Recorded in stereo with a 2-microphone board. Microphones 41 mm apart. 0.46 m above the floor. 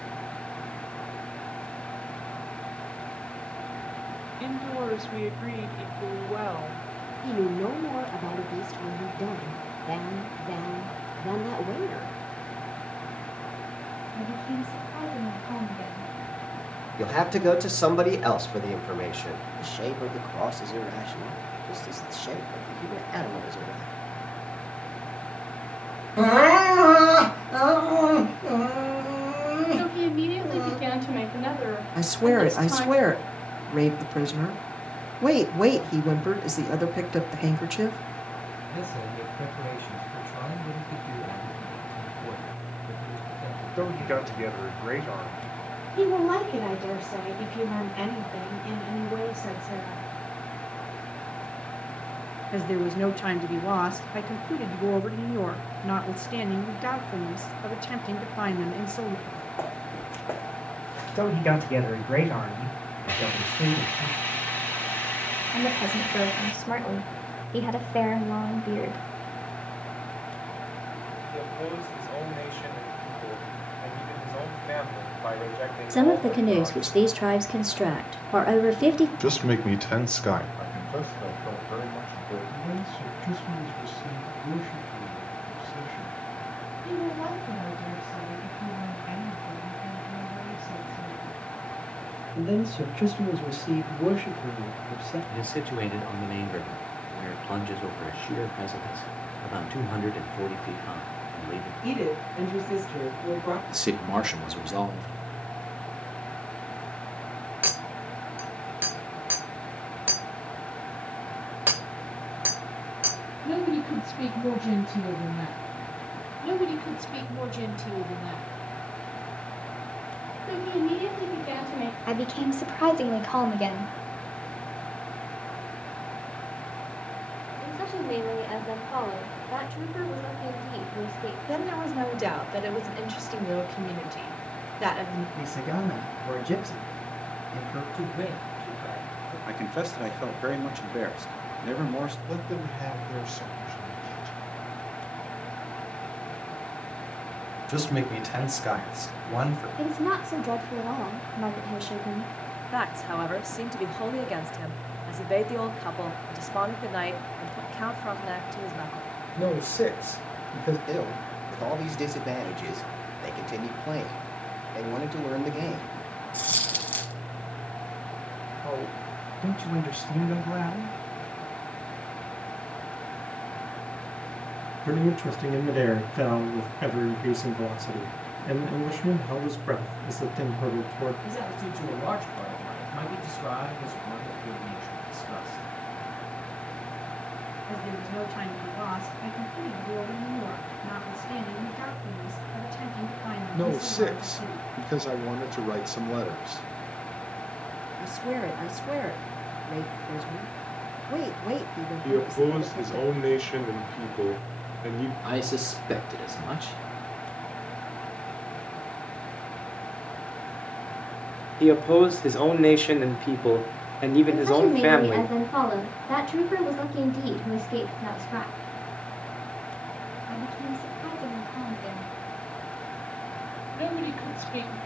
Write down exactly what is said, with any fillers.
Indoors we agreed equally well. He knew no more about a beast when he'd done than, than, than that waiter. I became surprisingly calm again. You'll have to go to somebody else for the information. The shape of the cross is irrational, just as the shape of the human animal is irrational. So he immediately began to make another. I swear it, I swear it, raved the prisoner. Wait, wait, he whimpered as the other picked up the handkerchief. Nessa made preparations for trying what he could do out of the eighteen forty, but he was prevented. Though he got together a great army. He will like it, I dare say, if you learn anything in any way, said Sarah. As there was no time to be lost, I concluded to go over to New York, notwithstanding the doubtfulness of attempting to find them in so long. Though he got together a great army, and demonstrated and the peasant drove him smartly. He had a fair and long beard. He opposed his own nation and people, and even his own family, by rejecting some of the canoes which these tribes construct are over fifty. Just make me ten sky. I confess that I felt very much important. Yes, if Trismegistus received worship here in conversation. He will like it, I dare say, if you learn anything in any way, said Sarah. And then Sir Tristram was received worship here. It is situated on the main river, where it plunges over a sheer precipice, about two hundred forty feet high, and leaving. Edith and her sister were brought. The city marshal was resolved. Nobody could speak more genteel than that. Nobody could speak more genteel than that. So he immediately began to make. I became surprisingly calm again. In such a melee as then followed, that trooper was lucky indeed who escaped. Then there was no doubt that it was an interesting little community, that of the Nisagana, or a gypsy. Emperor Tugwe, she cried. I confess that I felt very much embarrassed. Never more. Let them have their suppers in the kitchen. Just make me ten scythes, one for. It is not so dreadful at all, Margaret had assured him. Facts, however, seemed to be wholly against him, as he bade the old couple a despondent good night and put Count Frontenac to his mettle. No, six, because ill, with all these disadvantages, they continued playing. They wanted to learn the game. Oh, don't you understand, Uncle Adam? Turning and twisting in midair, it fell with ever-increasing velocity, and the Englishman held his breath as the thing hurtled toward. His attitude to a large part of life might be described as one of good-natured disgust. As there was no time to be lost, I concluded to go over to New York, notwithstanding the doubtfulness of attempting to find them no, in so large a city. Because I wanted to write some letters. I swear it, I swear it, raved the prisoner. Wait, wait, he whimpered. He opposed his own nation and people. And you... I suspected as much. He opposed his own nation and people, and even his own family. As then followed, that trooper was lucky indeed who escaped without a scratch. I became surprisingly calm again. Nobody could speak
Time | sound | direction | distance
4.4 | a woman speaking | 10° right (ahead or behind) | 0.9 m
7.2 | a woman speaking | 20° left (ahead or behind) | 0.9 m
14.2 | a woman speaking | 25° left (ahead or behind) | 2.5 m
17.0 | a man speaking | 20° left (ahead or behind) | 1.5 m
19.6 | a man speaking | 5° right (ahead or behind) | 1.1 m
26.2 | crying | 15° left (ahead or behind) | 4 m
29.8 | a woman speaking | 20° left (ahead or behind) | 2.5 m
31.9 | a woman speaking | 10° right (ahead or behind) | 1.0 m
38.7 | a man speaking | 60° left (ahead or behind) | 2 m
43.8 | a man speaking | 5° right (ahead or behind) | 1.1 m
46.0 | a woman speaking | 10° left (ahead or behind) | 5 m
52.5 | a woman speaking | 30° left (ahead or behind) | 0.8 m
59.3 | footsteps | 60° left (ahead or behind) | 1.5 m
61.1 | a man speaking | 55° left (ahead or behind) | 1.8 m
63.1 | a hiss | 50° left (ahead or behind) | 2.5 m
65.5 | a woman speaking | 40° left (ahead or behind) | 1.3 m
71.3 | a man speaking | 55° left (ahead or behind) | 2.5 m
75.9 | a woman speaking | 20° right (ahead or behind) | 1.1 m
79.2 | a man speaking | 25° left (ahead or behind) | 1.1 m
80.6 | a man speaking | 65° left (ahead or behind) | 2 m
82.5 | a man speaking | centre (ahead or behind) | 4 m
86.8 | a woman speaking | 25° left (ahead or behind) | 2 m
92.3 | a man speaking | 15° left (ahead or behind) | 5.5 m
95.3 | a man speaking | 35° left (ahead or behind) | 1.1 m
101.8 | a woman speaking | 10° left (ahead or behind) | 5 m
103.7 | a man speaking | 15° right (ahead or behind) | 0.7 m
107.6 | a clink | 60° right (ahead or behind) | 0.9 m
113.4 | a woman speaking | centre (ahead or behind) | 4.5 m
116.4 | a woman speaking | 25° left (ahead or behind) | 1.5 m
120.5 | a woman speaking | 25° left (ahead or behind) | 2.5 m
122.1 | a woman speaking | 25° left (ahead or behind) | 1.3 m
127.6 | a woman speaking | 35° left (ahead or behind) | 1.7 m
131.5 | a woman speaking | 10° right (ahead or behind) | 1.7 m
135.3 | a man speaking | 5° right (ahead or behind) | 5 m
137.9 | a man speaking | 5° left (ahead or behind) | 3 m
139.5 | a man speaking | 15° right (ahead or behind) | 0.7 m
142.3 | a man speaking | 15° left (ahead or behind) | 1.8 m
147.7 | a man speaking | centre (ahead or behind) | 2.0 m
149.8 | a woman speaking | 20° right (ahead or behind) | 1.0 m
152.7 | a woman speaking | 10° left (ahead or behind) | 0.7 m
159.4 | a man speaking | 55° left (ahead or behind) | 1.6 m
160.9 | a man speaking | 5° right (ahead or behind) | 1.2 m
166.3 | a dropped coin | 40° left (ahead or behind) | 1.0 m
168.6 | a man speaking | 35° left (ahead or behind) | 1.9 m
174.8 | a man speaking | centre (ahead or behind) | 5 m
181.2 | a man speaking | 25° left (ahead or behind) | 5.5 m
187.7 | a woman speaking | 20° left (ahead or behind) | 3.5 m
193.5 | a man speaking | 20° right (ahead or behind) | 0.8 m
198.0 | a woman speaking | 25° right (ahead or behind) | 0.7 m
202.0 | a man speaking | 15° right (ahead or behind) | 1.3 m
205.2 | a man speaking | 15° right (ahead or behind) | 1.1 m
211.6 | a man speaking | 35° left (ahead or behind) | 0.9 m
214.3 | a woman speaking | 15° left (ahead or behind) | 4.5 m
220.3 | a woman speaking | 20° left (ahead or behind) | 4.5 m
223.8 | a woman speaking | 60° left (ahead or behind) | 2 m